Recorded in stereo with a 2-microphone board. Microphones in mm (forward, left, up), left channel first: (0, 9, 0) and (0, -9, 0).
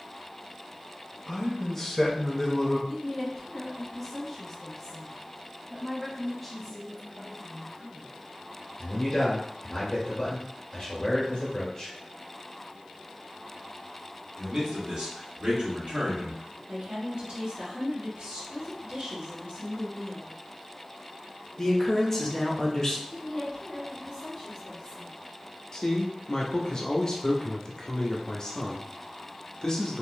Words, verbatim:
I've been set in the middle of a... You need a pair of the socials, Dixon. But my recollection said you could buy them. And when you die, and I get the button, I shall wear it as a brooch. In the midst of this, Rachel returned. Like having to taste a hundred exquisite dishes in a single meal. The occurrence is now understood. See, my book has always spoken of the coming of my son. This is the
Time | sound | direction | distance
1.3 | a man speaking | 20° left (ahead or behind) | 0.8 m
2.9 | a woman speaking | 10° left (ahead or behind) | 1.1 m
8.8 | a man speaking | 35° left (ahead or behind) | 2.0 m
14.4 | a man speaking | 55° right (ahead or behind) | 1.7 m
16.7 | a woman speaking | 65° right (ahead or behind) | 1.3 m
21.6 | a man speaking | 25° left (ahead or behind) | 0.8 m
23.1 | a woman speaking | centre (ahead or behind) | 2 m
25.7 | a man speaking | 35° left (ahead or behind) | 0.7 m